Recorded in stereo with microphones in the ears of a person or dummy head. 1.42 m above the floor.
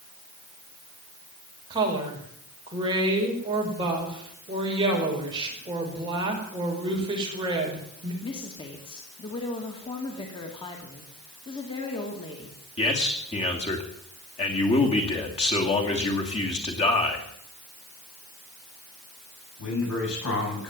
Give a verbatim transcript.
Color, gray or buff or yellowish or black or roofish red. Missus Bates, the widow of a former vicar of Highbury, was a very old lady. Yes, he answered, and you will be dead so long as you refuse to die. Wind very strong.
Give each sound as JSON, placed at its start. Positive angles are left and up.
{"t": 1.7, "sound": "a woman speaking", "side_deg": -25, "distance_m": 5.5}
{"t": 8.2, "sound": "a woman speaking", "side_deg": 30, "distance_m": 2.5}
{"t": 12.8, "sound": "a man speaking", "side_deg": 30, "distance_m": 2.5}
{"t": 19.6, "sound": "a man speaking", "side_deg": 70, "distance_m": 8.5}